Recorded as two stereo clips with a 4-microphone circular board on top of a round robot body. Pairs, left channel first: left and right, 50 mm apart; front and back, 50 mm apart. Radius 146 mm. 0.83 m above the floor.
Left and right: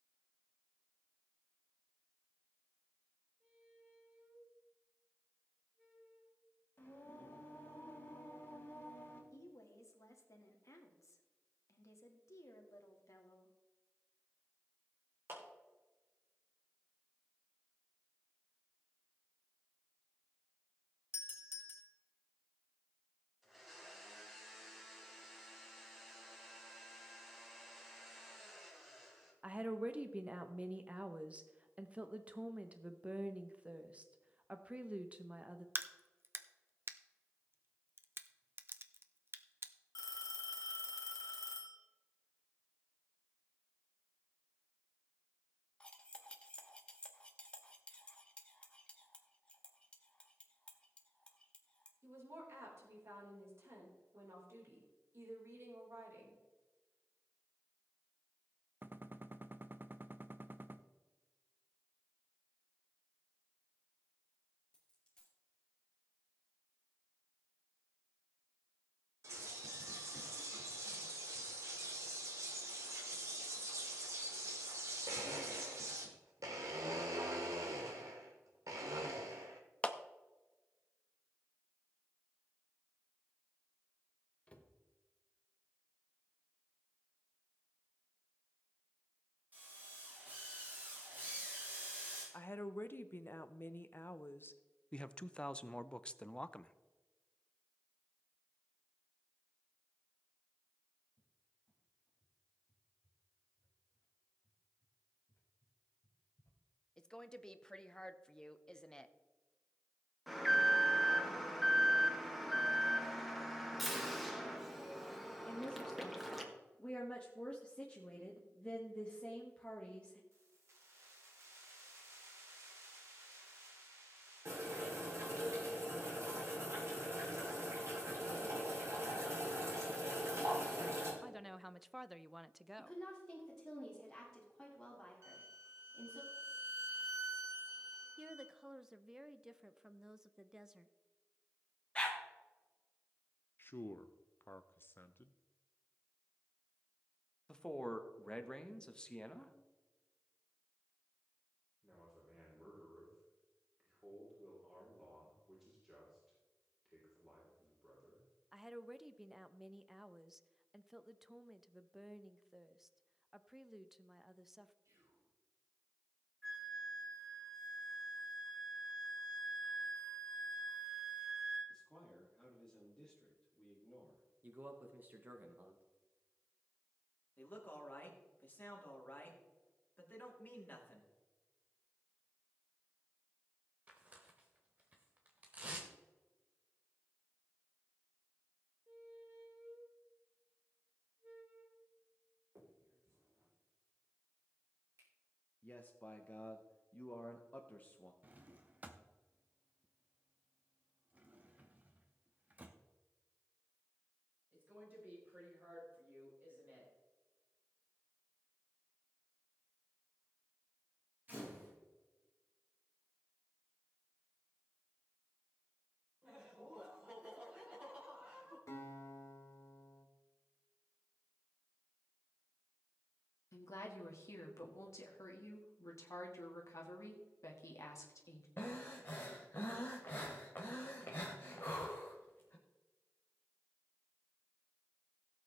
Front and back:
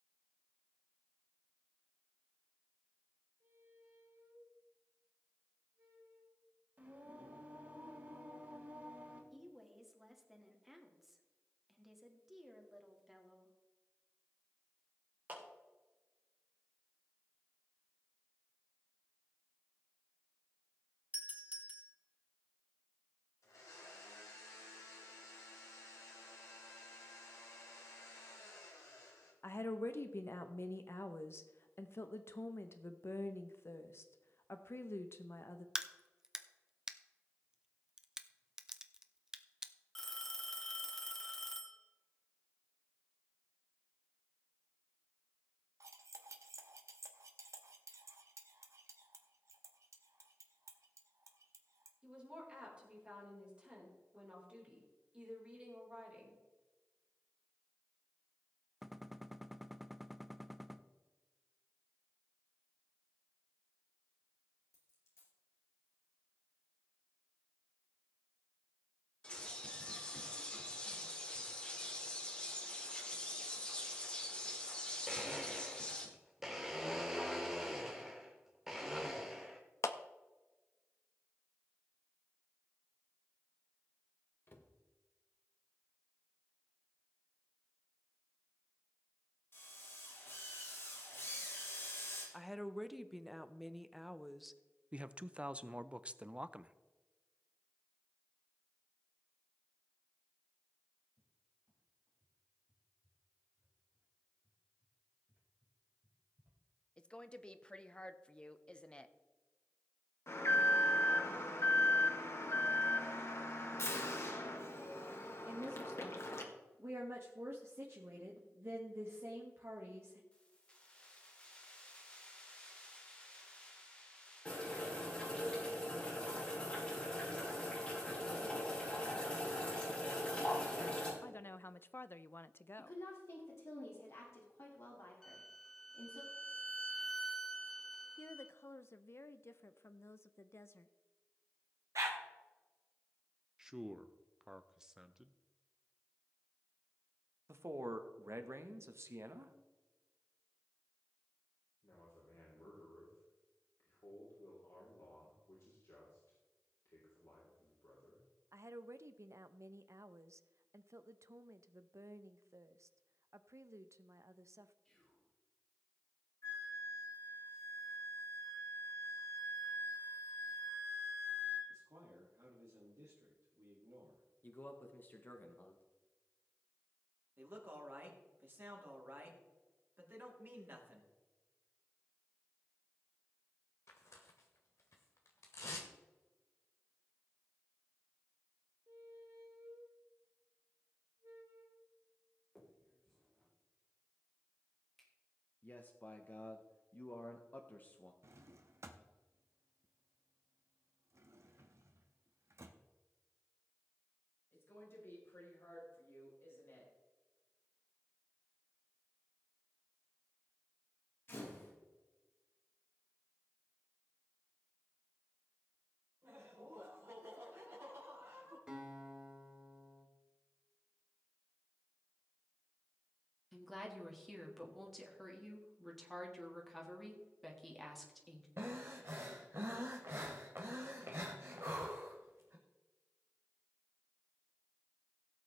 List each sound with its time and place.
3.4 s a squeak: 160° right, 5 m
6.8 s singing: 135° left, 3.5 m
9.3 s a woman speaking: 95° left, 1.8 m
15.3 s a clap: 125° right, 3.5 m
21.1 s a doorbell: 120° left, 2.5 m
23.4 s a blender: straight ahead, 1.7 m
29.4 s a woman speaking: 25° right, 0.8 m
35.8 s a crack: 105° right, 1.1 m
40.0 s a phone ringing: 85° left, 1.4 m
45.8 s cutlery clinking: 160° left, 0.9 m
52.0 s a woman speaking: 110° right, 4 m
58.8 s a gunshot: 95° right, 0.8 m
64.7 s a dropped coin: 15° left, 3 m
69.2 s a bird: 70° right, 2 m
75.1 s a blender: 95° right, 0.6 m
79.8 s a clap: 20° left, 0.7 m
84.5 s a cupboard door: 30° left, 1.5 m
89.5 s a drill: 35° right, 6 m
92.3 s a woman speaking: 95° left, 0.8 m
94.9 s a man speaking: 140° left, 0.6 m
101.2 s a cupboard door: 125° left, 1.8 m
107.0 s a woman speaking: 35° left, 0.9 m
110.3 s an alarm: straight ahead, 2 m
115.5 s a woman speaking: 155° left, 1.7 m
120.3 s keys jangling: 65° right, 2.5 m
124.5 s boiling: 65° right, 6.5 m
131.2 s a woman speaking: 5° right, 0.6 m
132.8 s a woman speaking: 10° left, 2.5 m
135.2 s a violin: 75° right, 1.7 m
138.2 s a woman speaking: 15° right, 0.6 m
141.9 s a dog barking: 160° left, 1.5 m
143.6 s a man speaking: 105° left, 0.6 m
147.5 s a man speaking: 160° left, 1.2 m
151.8 s a man speaking: 5° right, 3.5 m
158.5 s a woman speaking: 170° right, 0.7 m
164.8 s whispering: 75° right, 3.5 m
166.4 s a flute: straight ahead, 5 m
171.7 s a man speaking: 170° left, 2 m
174.4 s a man speaking: 40° right, 1.1 m
177.4 s a man speaking: 140° left, 3 m
183.9 s tearing paper: 30° right, 0.9 m
188.9 s a squeak: 150° right, 0.6 m
192.6 s a finger snap: 85° right, 3.5 m
195.6 s a man speaking: 40° left, 1.0 m
198.2 s a drawer: 150° right, 0.6 m
204.5 s a woman speaking: 40° right, 4 m
211.3 s a camera shutter: 40° right, 6 m
216.2 s laughter: 145° right, 3.5 m
218.7 s a guitar: 110° left, 3 m
223.5 s a woman speaking: 90° left, 1.7 m
228.6 s breathing: 140° left, 0.7 m